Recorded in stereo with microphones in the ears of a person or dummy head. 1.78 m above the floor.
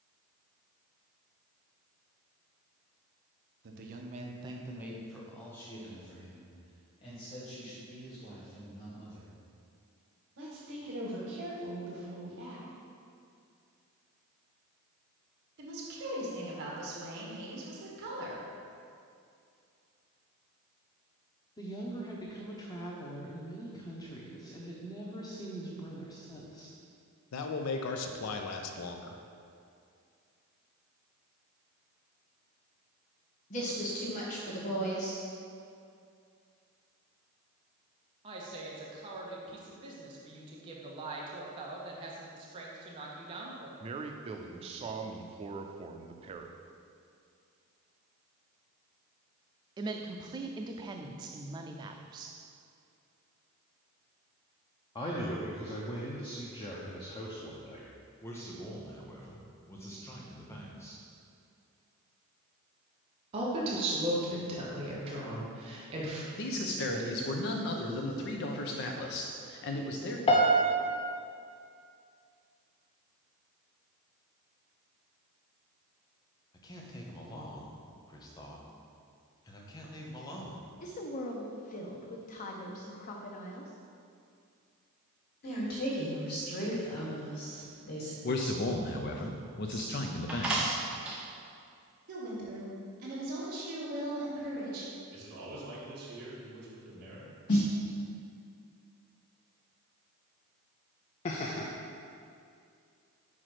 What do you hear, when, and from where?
3.6 s a man speaking: 60° right (ahead or behind), 0.9 m; by 9.3 s 45° left (ahead or behind), 3 m
10.4 s a woman speaking: 70° right (ahead or behind), 1.5 m
15.6 s a woman speaking: 65° right (ahead or behind), 2.0 m
21.6 s a woman speaking: 20° left (ahead or behind), 0.8 m
27.3 s a man speaking: 80° left, 0.6 m
33.5 s a woman speaking: 45° left (ahead or behind), 1.9 m
38.2 s a woman speaking: 30° right (ahead or behind), 1.3 m
43.8 s a man speaking: 30° right (ahead or behind), 0.5 m
49.8 s a woman speaking: 25° right (ahead or behind), 0.5 m
55.0 s a man speaking: 25° left (ahead or behind), 0.7 m
58.2 s a man speaking: 15° left (ahead or behind), 0.9 m
63.3 s a woman speaking: 35° right (ahead or behind), 1.4 m
66.4 s a man speaking: 55° left (ahead or behind), 0.8 m
70.3 s a piano: 30° left (ahead or behind), 0.8 m
76.5 s a man speaking: 25° left (ahead or behind), 1.1 m
80.8 s a woman speaking: 40° left (ahead or behind), 0.8 m
85.4 s a woman speaking: 50° left (ahead or behind), 1.6 m
88.2 s a man speaking: 40° left (ahead or behind), 0.6 m
90.3 s a door slam: 10° right (ahead or behind), 0.8 m
92.1 s a woman speaking: 50° right (ahead or behind), 2.5 m
95.1 s a man speaking: 55° right (ahead or behind), 2 m
97.5 s a snare drum: 50° left (ahead or behind), 1.4 m
101.2 s laughter: 35° left (ahead or behind), 0.6 m